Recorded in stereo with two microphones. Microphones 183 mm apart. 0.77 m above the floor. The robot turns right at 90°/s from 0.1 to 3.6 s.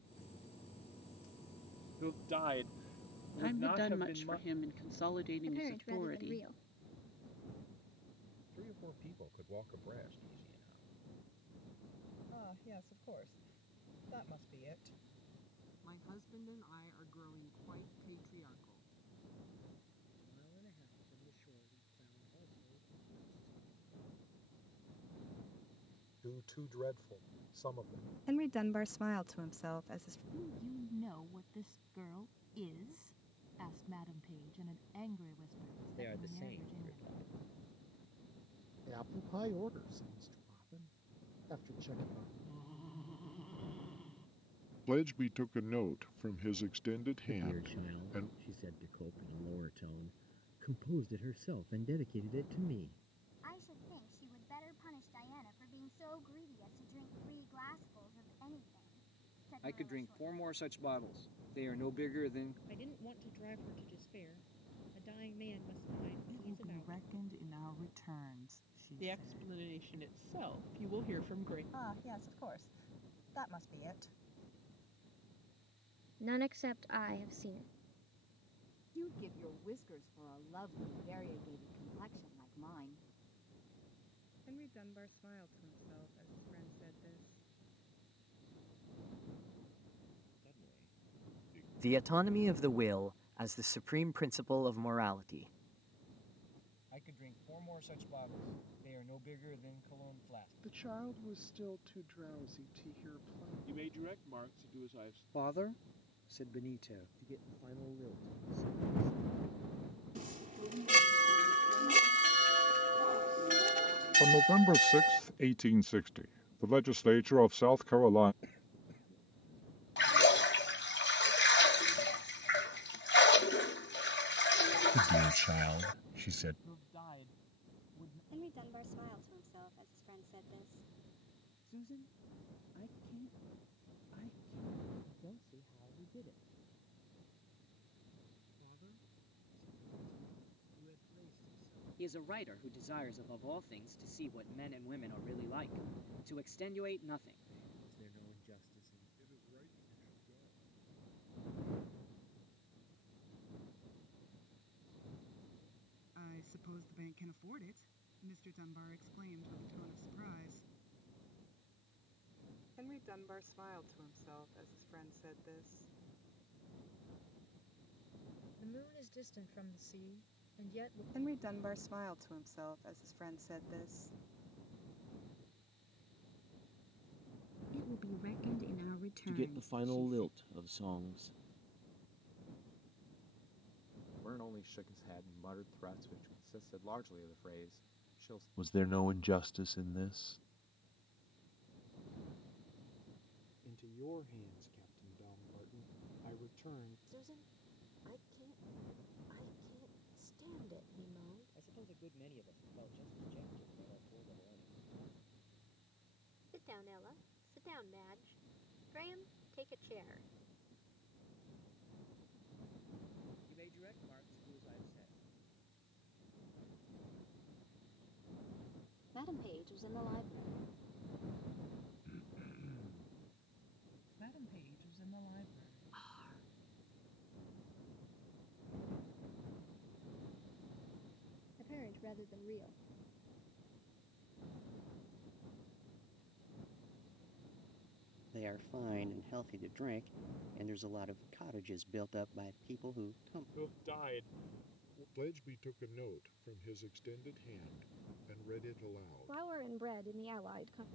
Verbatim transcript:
who have died would Time not had done have much been for mu- him in consolidating his Apparent rather than authority. real. Three or four people could walk abreast easy enough. Ah, yes, of course. That must be it. My husband and I are growing quite patriarchal. A mile and a half from the shore we found also Too, too dreadful, some of them. Henry Dunbar smiled to himself as his... Do you know what this girl is? Asked Madame Page in an angry whisper. They are the same, he replied. Apple pie order, said Mister Poppin, after checking out. Fledgeby took a note from his extended hand. Dear child, and she said to Cope in a lower tone, composed it herself and dedicated it to me. I should think she would better punish Diana for being so greedy as to drink three glassfuls of anything. I could drink four more such bottles. They are no bigger than... I didn't want to drive her to despair. A dying man must find peace about. It will be reckoned in our returns, she The said. Explanation itself, you will hear from Grace. Ah, yes, of course. That must be it. None except I have seen it. You'd give your whiskers for a lovely, variegated complexion like mine. Henry Dunbar smiled to himself as his friend said this. The autonomy of the will as the supreme principle of morality. I could drink four more such bottles. They are no bigger than cologne flasks. The child was still too drowsy to hear plainly. You may direct Mark to do as I have said. Father, said Benito, to get the final lilt. On November sixth, eighteen sixty, the legislature of South Carolina Dear child, she said. Who have died would... Henry Dunbar smiled to himself as his friend said this. Susan, I can't, I can't, I don't see how we did it. Father, you had praised himself. He is a writer who desires above all things to see what men and women are really like, to extenuate nothing. Is there no injustice in it? It is right that you should go. I suppose the bank can afford it, Mister Dunbar exclaimed with a tone of surprise. Henry Dunbar smiled to himself as his friend said this. The moon is distant from the sea, and yet... Henry Dunbar smiled to himself as his friend said this. It will be reckoned in our return. To get the final lilt of songs. Vern only shook his head and muttered threats which consisted largely of the phrase, "She'll..." Was there no injustice in this? Into your hands, Captain Baumgarten, I return. Susan, I can't, I can't stand it, he moaned. I suppose a good many of us have felt just as Jack just read our poor little Annie. Sit down, Ella. Sit down, Madge. Graham, take a chair. You may direct Mark to do as I have said. Madame Page was in the library. Madame Page was in the library. Apparent rather than real. They are fine and healthy to drink, and there's a lot of cottages built up by people who come... who have died. Fledgeby took a note from his extended hand and read it aloud. Flour and bread in the Allied countries.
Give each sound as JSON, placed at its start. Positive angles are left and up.
{"t": 2.0, "sound": "a man speaking", "azimuth_deg": -80}
{"t": 3.4, "sound": "a woman speaking", "side_deg": 60}
{"t": 5.5, "sound": "a woman speaking", "side_deg": 55}
{"t": 8.5, "sound": "a man speaking", "side_deg": -60}
{"t": 12.3, "sound": "a woman speaking", "side_deg": 60}
{"t": 15.8, "sound": "a woman speaking", "side_deg": 20}
{"t": 20.2, "sound": "a man speaking", "side_deg": 70}
{"t": 26.2, "sound": "a man speaking", "side_deg": 25}
{"t": 28.3, "sound": "a woman speaking", "side_deg": 0}
{"t": 30.3, "sound": "a woman speaking", "side_deg": -5}
{"t": 36.0, "sound": "a man speaking", "side_deg": 70}
{"t": 38.9, "sound": "a man speaking", "side_deg": -20}
{"t": 42.5, "sound": "laughter", "side_deg": 5}
{"t": 44.9, "sound": "a man speaking", "side_deg": 5}
{"t": 47.3, "sound": "a man speaking", "side_deg": -50}
{"t": 53.4, "sound": "a woman speaking", "side_deg": 15}
{"t": 59.6, "sound": "a man speaking", "side_deg": 65}
{"t": 62.7, "sound": "a woman speaking", "side_deg": 50}
{"t": 66.3, "sound": "a woman speaking", "side_deg": -15}
{"t": 69.0, "sound": "a woman speaking", "side_deg": -40}
{"t": 71.7, "sound": "a woman speaking", "side_deg": 15}
{"t": 76.2, "sound": "a woman speaking", "side_deg": -65}
{"t": 79.0, "sound": "a woman speaking", "side_deg": 15}
{"t": 84.5, "sound": "a woman speaking", "side_deg": 10}
{"t": 90.4, "sound": "a man speaking", "side_deg": 50}
{"t": 91.8, "sound": "a man speaking", "side_deg": -15}
{"t": 96.9, "sound": "a man speaking", "side_deg": 45}
{"t": 100.6, "sound": "a woman speaking", "side_deg": -5}
{"t": 103.7, "sound": "a man speaking", "side_deg": -40}
{"t": 105.3, "sound": "a man speaking", "side_deg": 60}
{"t": 107.2, "sound": "a man speaking", "side_deg": -15}
{"t": 110.2, "sound": "a chime", "side_deg": -45}
{"t": 114.2, "sound": "a man speaking", "side_deg": 5}
{"t": 118.4, "sound": "a cough", "side_deg": 65}
{"t": 120.0, "sound": "a splash", "side_deg": 80}
{"t": 124.9, "sound": "a man speaking", "side_deg": -65}
{"t": 126.7, "sound": "a man speaking", "side_deg": 30}
{"t": 128.3, "sound": "a woman speaking", "side_deg": -30}
{"t": 131.7, "sound": "a woman speaking", "side_deg": 60}
{"t": 135.0, "sound": "a man speaking", "side_deg": 20}
{"t": 138.6, "sound": "a man speaking", "side_deg": -60}
{"t": 142.0, "sound": "a man speaking", "side_deg": 60}
{"t": 147.8, "sound": "a man speaking", "side_deg": 45}
{"t": 149.2, "sound": "a man speaking", "side_deg": -80}
{"t": 156.2, "sound": "a woman speaking", "side_deg": -85}
{"t": 162.8, "sound": "a woman speaking", "side_deg": -10}
{"t": 168.6, "sound": "a woman speaking", "side_deg": 80}
{"t": 171.1, "sound": "a woman speaking", "side_deg": -15}
{"t": 177.7, "sound": "a woman speaking", "side_deg": 60}
{"t": 179.3, "sound": "a man speaking", "side_deg": -35}
{"t": 184.2, "sound": "a man speaking", "side_deg": 20}
{"t": 188.6, "sound": "a man speaking", "side_deg": 25}
{"t": 193.6, "sound": "a man speaking", "side_deg": 50}
{"t": 197.1, "sound": "a woman speaking", "side_deg": -20}
{"t": 201.6, "sound": "a man speaking", "side_deg": 45}
{"t": 206.5, "sound": "a woman speaking", "side_deg": -15}
{"t": 213.5, "sound": "a man speaking", "side_deg": 15}
{"t": 219.1, "sound": "a woman speaking", "side_deg": 25}
{"t": 222.1, "sound": "throat clearing", "side_deg": 65}
{"t": 224.2, "sound": "a woman speaking", "side_deg": 60}
{"t": 225.9, "sound": "whispering", "side_deg": 5}
{"t": 231.6, "sound": "a woman speaking", "side_deg": 15}
{"t": 238.3, "sound": "a man speaking", "side_deg": -45}
{"t": 243.6, "sound": "a man speaking", "side_deg": 45}
{"t": 245.2, "sound": "a man speaking", "side_deg": 65}
{"t": 249.3, "sound": "a woman speaking", "side_deg": -25}